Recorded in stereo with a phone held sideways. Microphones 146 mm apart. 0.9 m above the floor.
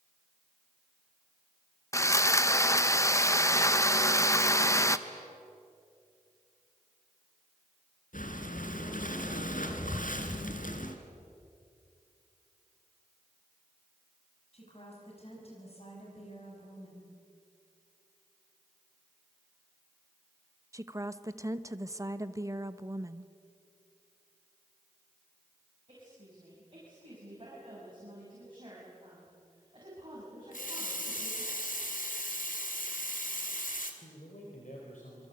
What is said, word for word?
She crossed the tent to the side of the Arab woman. She crossed the tent to the side of the Arab woman. Excuse me, excuse me, but I owe this money to the charity fund. A deposit which I promised to pay. She really endeavors sometimes.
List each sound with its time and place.
1.9 s sawing: 20° left (ahead or behind), 0.7 m
8.1 s breathing: 75° left (ahead or behind), 2.5 m
14.5 s a woman speaking: 50° left (ahead or behind), 6 m
20.7 s a woman speaking: 25° right (ahead or behind), 0.9 m
25.9 s a woman speaking: 35° right (ahead or behind), 7 m
30.5 s a running tap: 80° left, 3 m
34.0 s a man speaking: 65° left (ahead or behind), 4 m